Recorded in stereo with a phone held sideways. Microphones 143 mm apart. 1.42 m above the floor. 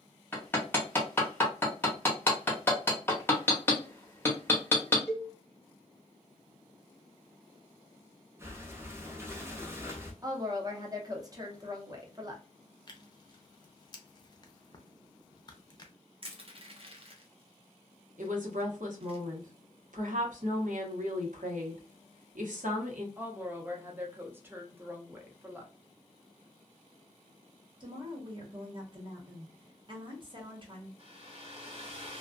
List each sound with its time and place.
0.3 s hammering: 15° left (ahead or behind), 0.8 m
5.1 s a cowbell: 60° right (ahead or behind), 1.7 m
8.4 s breathing: 20° right (ahead or behind), 0.7 m
10.2 s a woman speaking: 25° right (ahead or behind), 0.8 m
12.9 s tearing paper: 35° left (ahead or behind), 0.5 m
16.2 s crushing: 45° right (ahead or behind), 0.6 m
18.2 s a woman speaking: 70° right (ahead or behind), 1.0 m
23.2 s a woman speaking: 15° right (ahead or behind), 0.7 m
27.8 s a woman speaking: 35° right (ahead or behind), 1.0 m
31.0 s a hair dryer: 50° right (ahead or behind), 1.8 m